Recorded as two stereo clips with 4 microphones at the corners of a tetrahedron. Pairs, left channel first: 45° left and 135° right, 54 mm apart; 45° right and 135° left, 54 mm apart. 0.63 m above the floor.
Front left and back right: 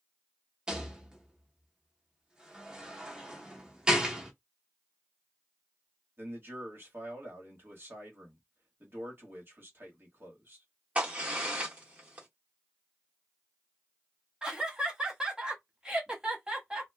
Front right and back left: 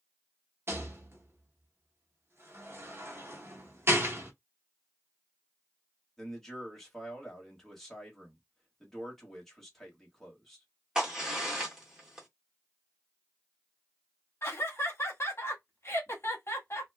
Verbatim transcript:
Then the jurors filed out into a side room, the door to which was tightly closed.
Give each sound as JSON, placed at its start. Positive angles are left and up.
{"t": 0.7, "sound": "a rattle", "azimuth_deg": 150, "distance_m": 0.7}
{"t": 6.2, "sound": "a man speaking", "azimuth_deg": -130, "distance_m": 1.3}
{"t": 10.9, "sound": "a crack", "azimuth_deg": -170, "distance_m": 1.3}
{"t": 14.4, "sound": "laughter", "azimuth_deg": -65, "distance_m": 1.1}